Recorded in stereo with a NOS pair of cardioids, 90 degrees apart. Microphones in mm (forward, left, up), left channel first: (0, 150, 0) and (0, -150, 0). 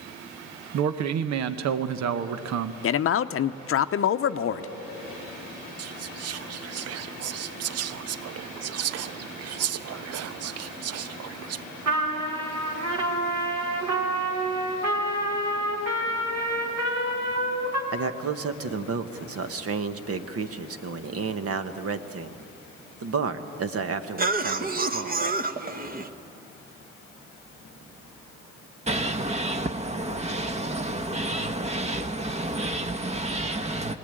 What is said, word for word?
Nor could any man tell when his hour would come. Get him out and drop him overboard. I got close up to them both and saw strange big creatures going in and out of the red thing. The barn, as I afterwards found it small.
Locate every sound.
0.7 s a man speaking: 65° right, 1.0 m
2.8 s a man speaking: 45° left, 0.8 m
5.8 s whispering: 60° right, 0.5 m
11.8 s a trumpet: 60° right, 4.5 m
17.9 s a man speaking: 50° right, 1.4 m
24.2 s a cough: 30° right, 1.3 m
28.9 s a bird: 20° right, 1.1 m